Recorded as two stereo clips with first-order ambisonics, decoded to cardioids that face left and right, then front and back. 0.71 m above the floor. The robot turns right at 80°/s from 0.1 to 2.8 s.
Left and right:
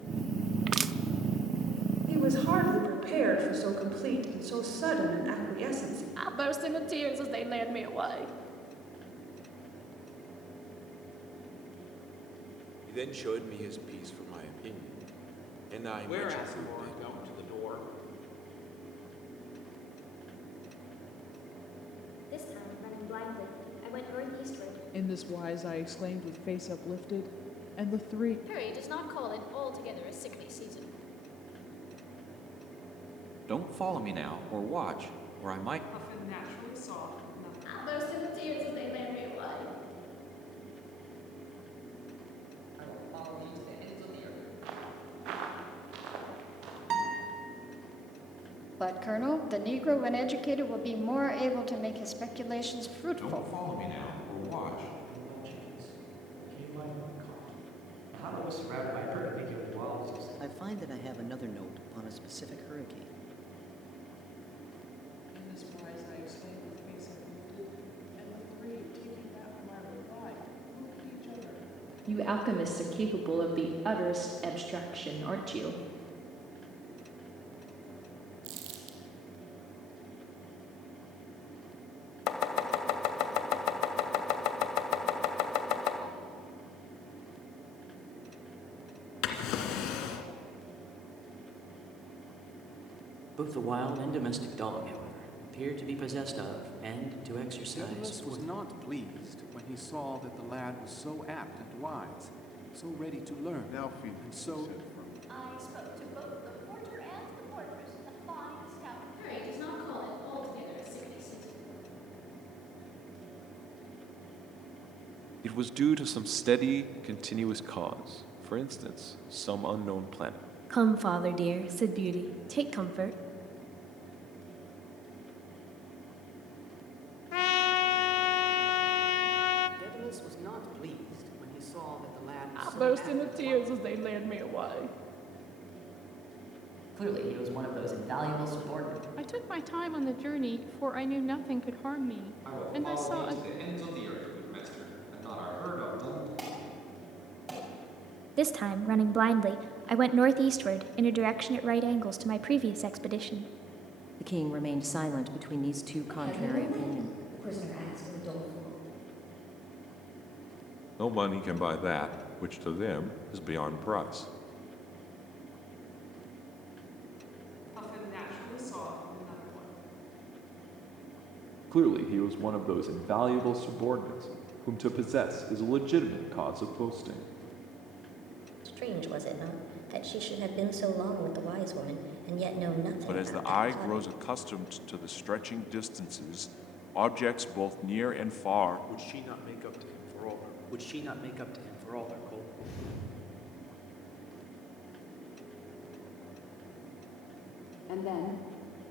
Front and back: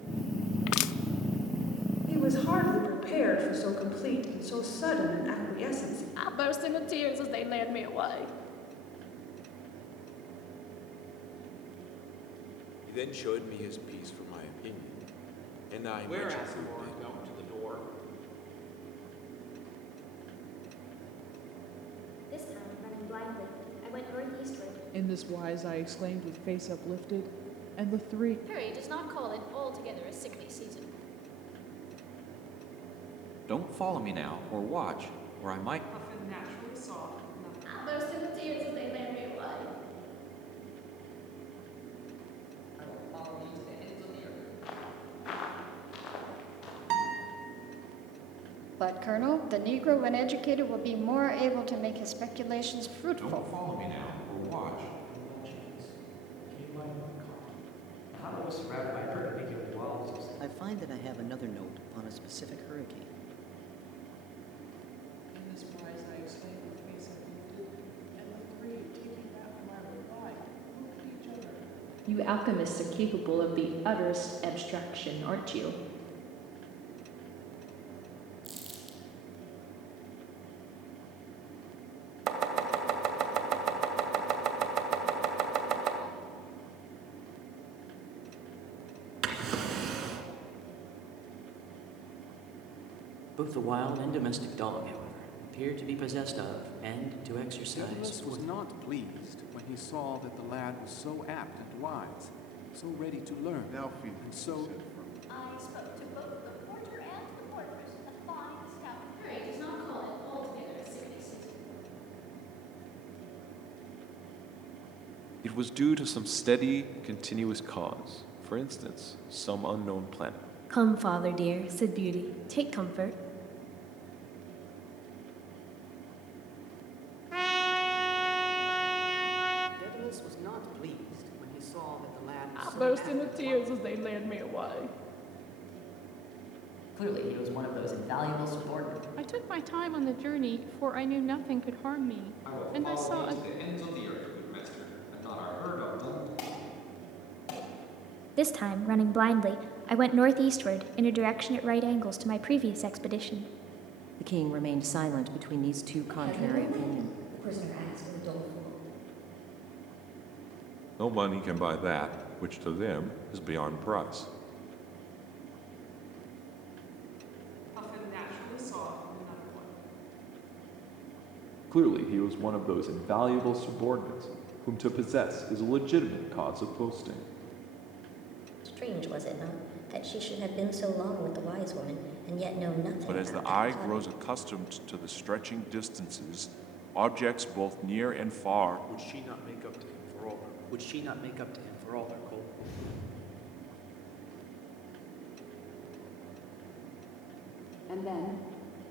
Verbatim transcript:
He was hardly prepared for so complete and so sudden an acquiescence. I burst into tears as they led me away. He then showed me his piece for my opinion, and I Where much approved it. Going to the door. This time, running blindly, I went northeastward. In this wise, I exclaimed with face uplifted, and the three... Harry does not call it altogether a sickly season. Don't follow me now, or watch, or I might... Puffin naturally saw nothing. I burst into tears as they led me away. I will follow you to the ends of the earth. But, Colonel, the Negro, when educated, will be more able to make his speculations fruitful. Don't follow me now, or watch. I find that I have another note on a specific hurricane. In this wise, I exclaimed with face uplifted, and the three, taking that from my reply, looked at each other. You alchemists are capable of the utterest abstraction, aren't you? Both the wild and domestic dog, however, appeared to be possessed of and to exercise. Didymus was not pleased when he saw that the lad was so apt and wise, so ready to learn. Now, and so I spoke to both the porter and the portress, a fine scout. Harry does not call it altogether a sickly season. It was due to some steady, continuous cause. For instance, some unknown planet. Come, father dear, said Beauty. Take comfort. Didymus was not pleased when he saw that the lad was I so burst into tears as they led me away. Clearly, he was one of those invaluable subordinates. I took my time on the journey, for I knew nothing could harm me. I will and I saw a... the ends of the earth, good master, and not our herd of them. This time, running blindly, I went northeastward, in a direction at right angles to my previous expedition. The king remained silent between these two contrary opinions. The prisoner asked with a doleful. No money can buy that, which to them is beyond price. Puffin naturally saw another one. Clearly, he was one of those invaluable subordinates whom to possess is a legitimate cause of boasting. Strange, was it not, that she should have been so long with the wise woman, and yet know nothing. But as the eye grows accustomed to the stretching distances, objects both near and far, would she not make up to him for all her? Would she not make up to him for all her cold? And then,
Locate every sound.
0.7 s crushing: 35° right, 0.6 m; by 0.9 s 15° right, 0.6 m
2.1 s a woman speaking: 105° right, 3.5 m; by 6.1 s 45° right, 3.5 m
6.2 s a woman speaking: 15° right, 1.7 m
12.9 s a man speaking: 20° right, 1.6 m
16.1 s a woman speaking: 95° left, 2.5 m
22.3 s a woman speaking: 65° left, 2.5 m
24.9 s a woman speaking: 145° left, 0.7 m
28.5 s a woman speaking: 130° left, 2.5 m
33.5 s a man speaking: 140° right, 1.3 m
35.9 s a woman speaking: 95° left, 5 m
37.6 s a woman speaking: 115° left, 8 m
42.8 s a man speaking: 95° right, 4.5 m
44.6 s footsteps: 55° right, 4.5 m; by 46.8 s 50° right, 6 m
46.9 s a guitar: 145° right, 3.5 m
48.8 s a woman speaking: straight behind, 1.7 m
53.2 s a man speaking: 135° left, 5.5 m
55.1 s a man speaking: 115° right, 8 m
58.1 s a man speaking: 60° right, 6.5 m
60.4 s a man speaking: 165° right, 1.2 m
65.3 s a woman speaking: 155° left, 5 m
72.1 s a woman speaking: 155° right, 1.6 m
78.4 s crumpling: 100° right, 3.5 m
82.3 s chopping: 130° left, 2 m
89.2 s a drawer: 125° left, 2 m
93.4 s a man speaking: 155° right, 2.5 m
97.8 s a man speaking: straight ahead, 1.2 m
103.7 s a man speaking: 100° left, 1.4 m
105.3 s a woman speaking: 20° right, 5 m
109.2 s a woman speaking: 60° left, 9 m
115.4 s a man speaking: 125° right, 0.7 m
120.7 s a woman speaking: 130° right, 1.2 m
127.3 s a trumpet: 95° left, 1.2 m
129.8 s a man speaking: 155° right, 3 m
132.6 s a woman speaking: 80° right, 1.1 m
137.0 s a man speaking: 25° right, 5 m
139.2 s a woman speaking: 175° right, 0.9 m
142.4 s a man speaking: 25° right, 7.5 m
146.4 s an alarm: 10° right, 7 m
148.4 s a woman speaking: 135° right, 0.8 m
154.2 s a woman speaking: straight behind, 0.9 m
156.1 s a woman speaking: straight behind, 4 m
161.0 s a man speaking: 140° left, 0.9 m
167.7 s a woman speaking: 175° left, 6.5 m
171.7 s a man speaking: 135° right, 1.0 m
178.7 s a woman speaking: 110° right, 3 m
183.1 s a man speaking: 130° left, 0.8 m
188.9 s a man speaking: 75° left, 1.9 m
190.7 s a man speaking: straight behind, 2.0 m
192.6 s a thud: 30° left, 9 m
197.9 s a woman speaking: 70° left, 1.9 m